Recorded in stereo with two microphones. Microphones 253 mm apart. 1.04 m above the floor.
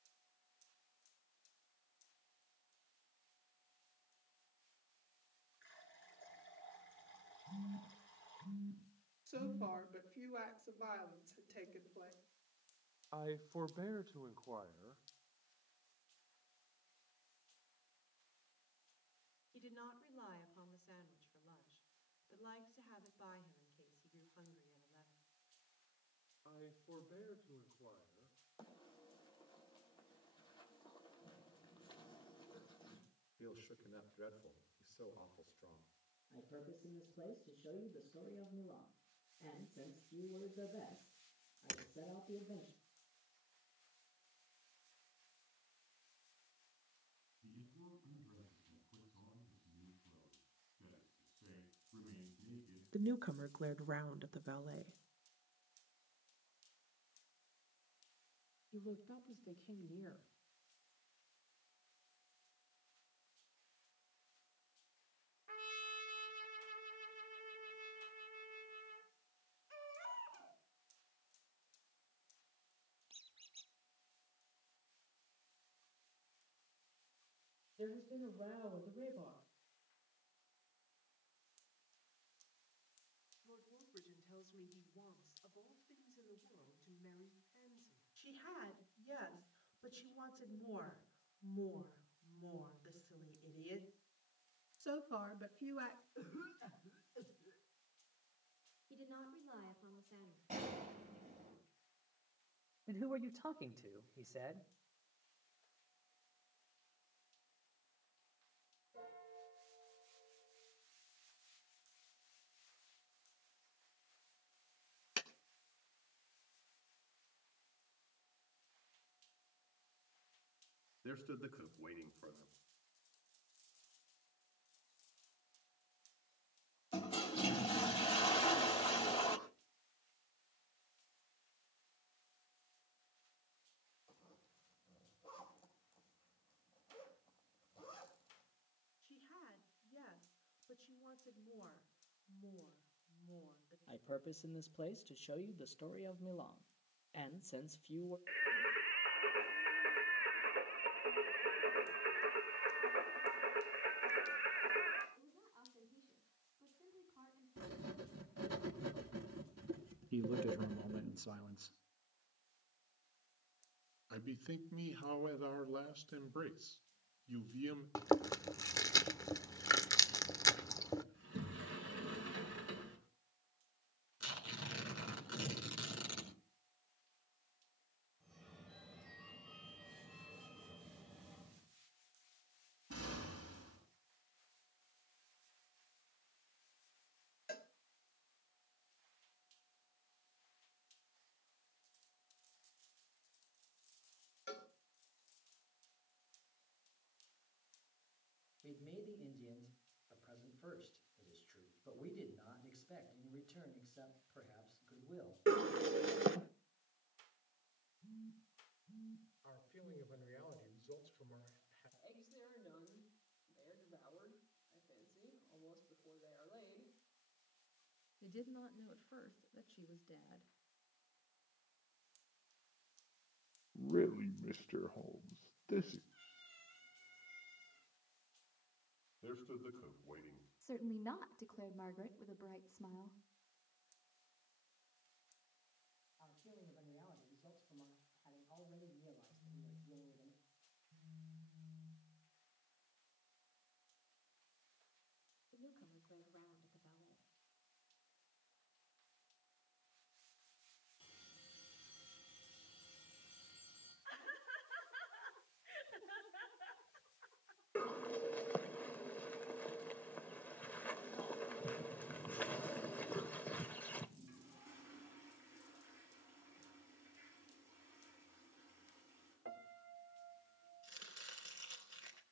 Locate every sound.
5.6 s a running tap: 45° left (ahead or behind), 9 m
7.5 s a phone buzzing: 45° right (ahead or behind), 6 m
9.3 s a woman speaking: 40° right (ahead or behind), 3 m
13.1 s a man speaking: 15° right (ahead or behind), 0.7 m
19.5 s a woman speaking: 60° left (ahead or behind), 3 m
26.4 s a man speaking: 55° left (ahead or behind), 2 m
28.6 s a bird: 20° left (ahead or behind), 3 m
33.4 s a man speaking: 70° left (ahead or behind), 3.5 m
36.3 s a man speaking: 35° left (ahead or behind), 9 m
41.7 s breaking glass: 30° right (ahead or behind), 2.5 m
47.4 s a man speaking: 85° right, 7.5 m
52.9 s a woman speaking: 50° right (ahead or behind), 0.6 m
58.7 s a woman speaking: 80° left, 2 m
65.5 s a trumpet: 30° right (ahead or behind), 1.1 m
69.7 s a baby crying: 55° right (ahead or behind), 5.5 m
73.1 s a squeak: 25° right (ahead or behind), 0.7 m
77.8 s a woman speaking: 25° right (ahead or behind), 4 m
83.4 s a woman speaking: 60° left (ahead or behind), 3.5 m
88.2 s a woman speaking: 70° left (ahead or behind), 3.5 m
94.8 s a woman speaking: 65° right (ahead or behind), 1.4 m
96.2 s a cough: 75° left (ahead or behind), 3 m
98.9 s a woman speaking: 60° right (ahead or behind), 2.5 m
100.5 s a gunshot: 30° right (ahead or behind), 5.5 m
102.9 s a man speaking: 10° right (ahead or behind), 0.8 m
108.9 s a piano: 40° right (ahead or behind), 8.5 m
115.2 s a clap: 75° left (ahead or behind), 0.8 m
121.0 s a man speaking: 85° right, 1.6 m
126.9 s a toilet flushing: 25° left (ahead or behind), 2 m
134.1 s a zipper: 20° left (ahead or behind), 4.5 m
139.0 s a woman speaking: 60° left (ahead or behind), 2 m
143.9 s a man speaking: 25° left (ahead or behind), 0.7 m
148.3 s singing: 55° right (ahead or behind), 2 m
155.2 s a woman speaking: 15° right (ahead or behind), 9 m
157.6 s writing: 85° right, 1.8 m
160.1 s a man speaking: 75° right (ahead or behind), 0.8 m
164.1 s a man speaking: 70° right (ahead or behind), 1.1 m
167.9 s chewing: 15° left (ahead or behind), 0.7 m
171.1 s a sliding door: 70° right (ahead or behind), 3.5 m
174.2 s tearing paper: 70° left (ahead or behind), 4.5 m
178.2 s a phone ringing: centre (ahead or behind), 3.5 m
182.9 s an explosion: 70° right (ahead or behind), 6.5 m
187.5 s a cowbell: 35° left (ahead or behind), 0.7 m
194.5 s a cowbell: 40° left (ahead or behind), 1.6 m
198.6 s a man speaking: centre (ahead or behind), 7 m
205.5 s a bird: 55° right (ahead or behind), 1.0 m
208.0 s a phone buzzing: 20° left (ahead or behind), 3.5 m
209.4 s a man speaking: 65° left (ahead or behind), 4.5 m
212.0 s a woman speaking: 15° left (ahead or behind), 2.5 m
218.2 s a woman speaking: 60° left (ahead or behind), 1.2 m
223.8 s a man speaking: 30° left (ahead or behind), 0.5 m
226.1 s a cat meowing: 50° right (ahead or behind), 7 m
229.2 s a man speaking: 25° left (ahead or behind), 4 m
230.6 s a woman speaking: 10° left (ahead or behind), 1.5 m
236.2 s a man speaking: 15° left (ahead or behind), 7 m
239.3 s a phone buzzing: 55° right (ahead or behind), 1.6 m
245.5 s a woman speaking: 85° left, 4.5 m
251.0 s a bell: 20° left (ahead or behind), 5.5 m
254.1 s laughter: 50° left (ahead or behind), 3.5 m
257.8 s a bird: 5° left (ahead or behind), 0.8 m
264.2 s a toilet flushing: 10° right (ahead or behind), 9.5 m
269.4 s a piano: 60° right (ahead or behind), 1.3 m
270.8 s chopping: 70° right (ahead or behind), 3.5 m